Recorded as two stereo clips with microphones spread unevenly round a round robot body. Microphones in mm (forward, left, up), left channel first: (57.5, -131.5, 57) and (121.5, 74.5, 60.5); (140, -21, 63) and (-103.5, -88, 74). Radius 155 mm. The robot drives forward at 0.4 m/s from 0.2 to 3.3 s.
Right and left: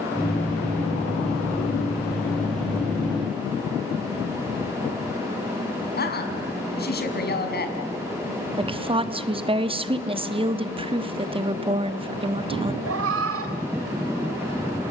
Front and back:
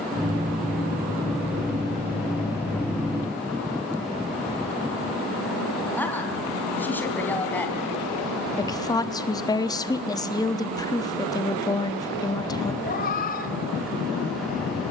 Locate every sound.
6.0 s a woman speaking: 65° right, 5 m
8.6 s a woman speaking: 60° left, 1.2 m
12.8 s a cat meowing: 75° left, 1.6 m